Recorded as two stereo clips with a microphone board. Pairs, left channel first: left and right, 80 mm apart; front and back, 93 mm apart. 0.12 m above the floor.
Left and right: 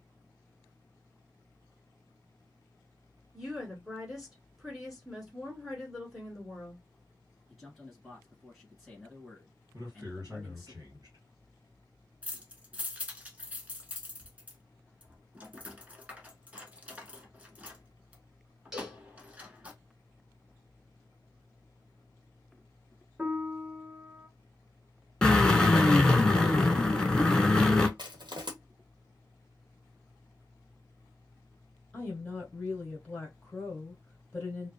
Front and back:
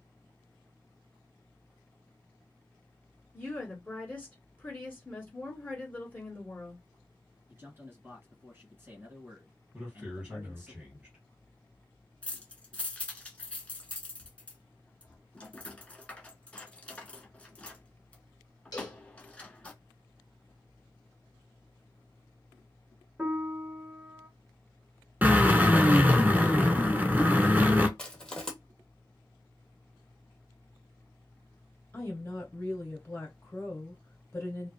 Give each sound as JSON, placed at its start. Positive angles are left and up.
{"t": 3.3, "sound": "a woman speaking", "azimuth_deg": -20, "distance_m": 1.4}
{"t": 7.5, "sound": "a man speaking", "azimuth_deg": -175, "distance_m": 1.5}
{"t": 9.7, "sound": "a man speaking", "azimuth_deg": -110, "distance_m": 1.8}
{"t": 12.2, "sound": "keys jangling", "azimuth_deg": -50, "distance_m": 0.7}
{"t": 18.7, "sound": "a cowbell", "azimuth_deg": -10, "distance_m": 1.3}
{"t": 23.2, "sound": "a piano", "azimuth_deg": -130, "distance_m": 0.6}
{"t": 25.2, "sound": "a drill", "azimuth_deg": 150, "distance_m": 0.6}
{"t": 28.0, "sound": "crushing", "azimuth_deg": -85, "distance_m": 1.1}
{"t": 31.9, "sound": "a woman speaking", "azimuth_deg": 25, "distance_m": 1.3}